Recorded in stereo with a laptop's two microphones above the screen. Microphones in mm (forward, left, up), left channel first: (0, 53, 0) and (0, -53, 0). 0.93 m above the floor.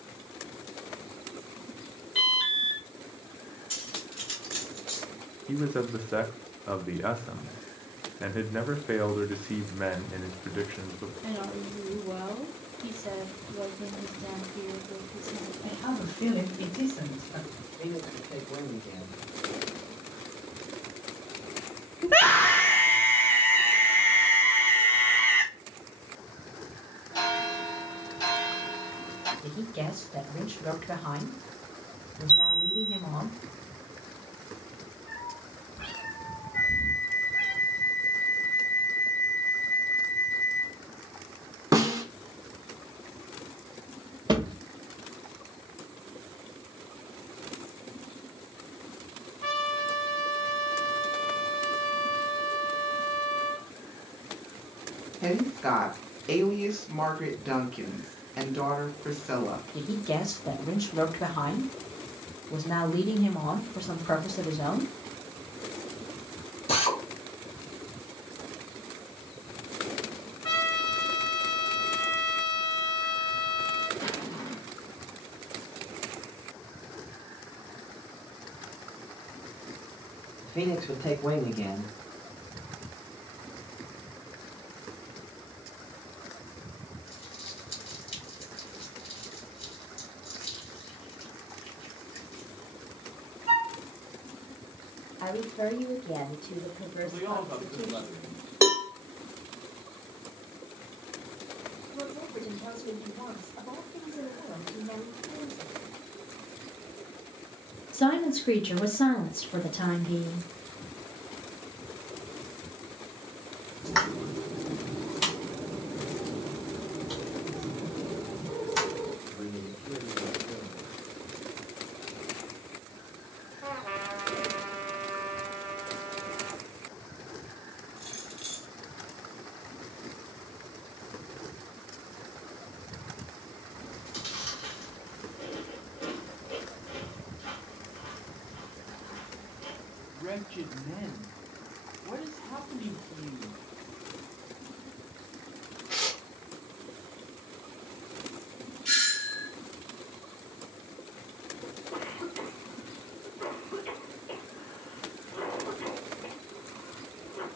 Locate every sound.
2.1 s an alarm: centre (ahead or behind), 1.4 m
3.7 s cutlery clinking: 60° left (ahead or behind), 1.2 m
5.5 s a man speaking: 15° right (ahead or behind), 0.5 m
11.2 s a woman speaking: 15° right (ahead or behind), 0.6 m
15.6 s a man speaking: 40° left (ahead or behind), 1.1 m
17.7 s a man speaking: 30° left (ahead or behind), 1.2 m
22.0 s a scream: 20° left (ahead or behind), 0.7 m
27.1 s a bell: 40° left (ahead or behind), 1.0 m
29.4 s a woman speaking: 5° right (ahead or behind), 0.9 m
32.3 s a chime: 30° left (ahead or behind), 1.0 m
35.1 s a cat meowing: 55° left (ahead or behind), 1.3 m
36.5 s a flute: 10° left (ahead or behind), 1.0 m
41.7 s a snare drum: 35° right (ahead or behind), 0.6 m
44.3 s a thud: 45° right (ahead or behind), 0.5 m
49.4 s a trumpet: 70° left (ahead or behind), 1.7 m
55.2 s a woman speaking: 10° right (ahead or behind), 0.7 m
59.7 s a woman speaking: 35° left (ahead or behind), 0.9 m
66.7 s a drill: 70° left (ahead or behind), 0.7 m
70.4 s a trumpet: 60° left (ahead or behind), 1.5 m
74.0 s a zipper: 35° left (ahead or behind), 0.5 m
80.4 s a man speaking: 25° left (ahead or behind), 1.1 m
87.1 s crumpling: 70° left (ahead or behind), 1.7 m
93.5 s a flute: 65° left (ahead or behind), 1.7 m
95.2 s a woman speaking: 50° left (ahead or behind), 0.9 m
97.0 s a man speaking: 20° right (ahead or behind), 0.5 m
98.6 s a cowbell: 25° right (ahead or behind), 0.5 m
101.9 s a woman speaking: 45° left (ahead or behind), 1.3 m
107.9 s a woman speaking: 60° left (ahead or behind), 1.0 m
113.8 s a pop: centre (ahead or behind), 0.5 m
119.2 s a man speaking: 5° left (ahead or behind), 0.8 m
123.6 s a trumpet: 10° right (ahead or behind), 0.7 m
128.0 s keys jangling: 75° right (ahead or behind), 0.7 m
133.8 s chewing: 70° left (ahead or behind), 1.2 m
140.1 s a man speaking: 10° left (ahead or behind), 0.7 m
145.9 s tearing paper: 5° left (ahead or behind), 0.8 m
148.8 s a doorbell: 5° left (ahead or behind), 1.1 m
151.6 s a cough: 35° left (ahead or behind), 1.5 m